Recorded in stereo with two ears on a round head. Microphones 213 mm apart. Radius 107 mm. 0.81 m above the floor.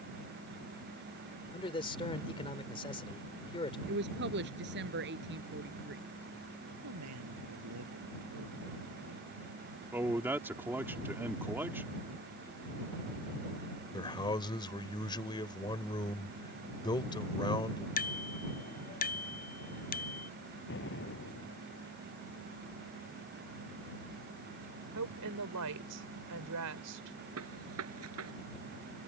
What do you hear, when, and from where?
1.5 s a man speaking: 25° left (ahead or behind)
3.9 s a woman speaking: 50° right (ahead or behind)
6.8 s a man speaking: 75° right (ahead or behind)
9.9 s a man speaking: 10° right (ahead or behind)
13.9 s a man speaking: 20° left (ahead or behind)
18.0 s a bicycle bell: 35° left (ahead or behind)
20.7 s an explosion: 50° left (ahead or behind)
24.9 s a woman speaking: 75° right (ahead or behind)
27.4 s a gunshot: 65° right (ahead or behind)